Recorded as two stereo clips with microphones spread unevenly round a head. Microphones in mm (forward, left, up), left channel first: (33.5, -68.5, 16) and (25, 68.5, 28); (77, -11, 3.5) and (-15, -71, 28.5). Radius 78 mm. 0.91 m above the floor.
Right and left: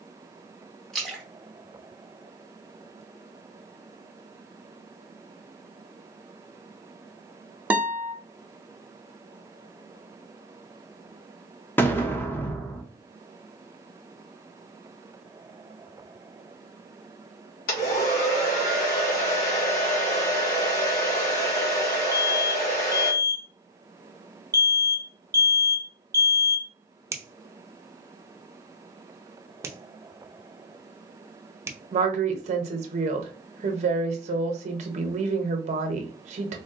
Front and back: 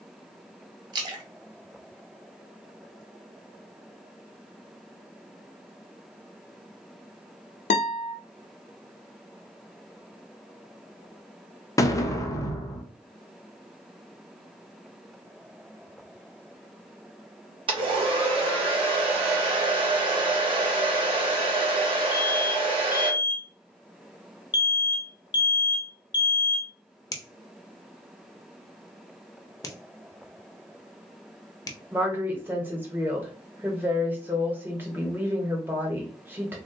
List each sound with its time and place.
0.9 s a splash: straight behind, 0.6 m
7.7 s a guitar: 15° left, 0.8 m
11.8 s an explosion: 15° right, 0.8 m
17.7 s a hair dryer: 105° right, 1.2 m
22.1 s an alarm: 30° left, 0.9 m
27.1 s a finger snap: 25° left, 0.6 m
31.9 s a woman speaking: 130° left, 0.8 m